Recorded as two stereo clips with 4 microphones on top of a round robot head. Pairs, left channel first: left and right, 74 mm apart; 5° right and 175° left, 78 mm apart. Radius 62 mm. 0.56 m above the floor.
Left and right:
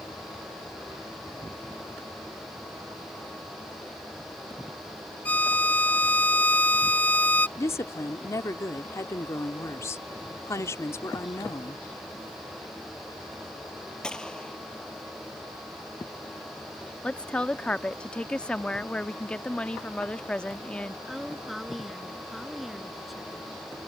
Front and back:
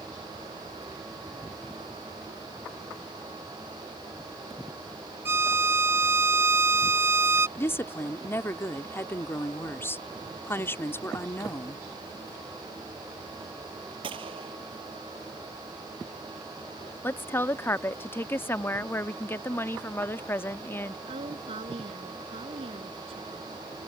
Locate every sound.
5.2 s a violin: 140° left
7.6 s a woman speaking: 45° left
14.0 s a gunshot: 170° left
17.0 s a woman speaking: 25° left
21.1 s a woman speaking: straight behind